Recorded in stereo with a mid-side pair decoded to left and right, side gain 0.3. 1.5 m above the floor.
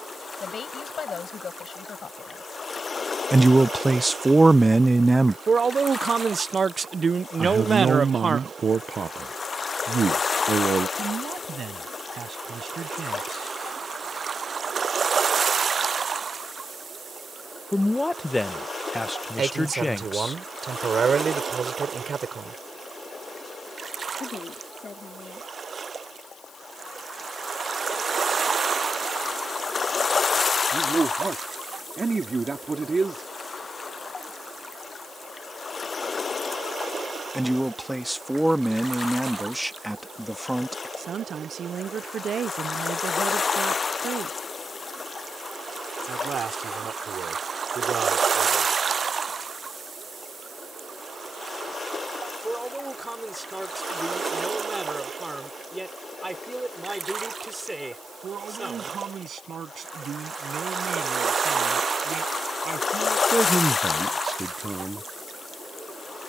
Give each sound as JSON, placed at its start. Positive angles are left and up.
{"t": 0.4, "sound": "a woman speaking", "azimuth_deg": 65}
{"t": 3.3, "sound": "a man speaking", "azimuth_deg": -20}
{"t": 5.5, "sound": "a man speaking", "azimuth_deg": -50}
{"t": 7.4, "sound": "a man speaking", "azimuth_deg": -55}
{"t": 11.0, "sound": "a man speaking", "azimuth_deg": -60}
{"t": 17.7, "sound": "a man speaking", "azimuth_deg": 25}
{"t": 19.4, "sound": "a man speaking", "azimuth_deg": -55}
{"t": 24.2, "sound": "a woman speaking", "azimuth_deg": 60}
{"t": 30.7, "sound": "a man speaking", "azimuth_deg": -35}
{"t": 37.3, "sound": "a man speaking", "azimuth_deg": -5}
{"t": 41.0, "sound": "a woman speaking", "azimuth_deg": -70}
{"t": 46.1, "sound": "a man speaking", "azimuth_deg": -65}
{"t": 52.4, "sound": "a man speaking", "azimuth_deg": -10}
{"t": 58.2, "sound": "a man speaking", "azimuth_deg": -65}
{"t": 63.3, "sound": "a man speaking", "azimuth_deg": -20}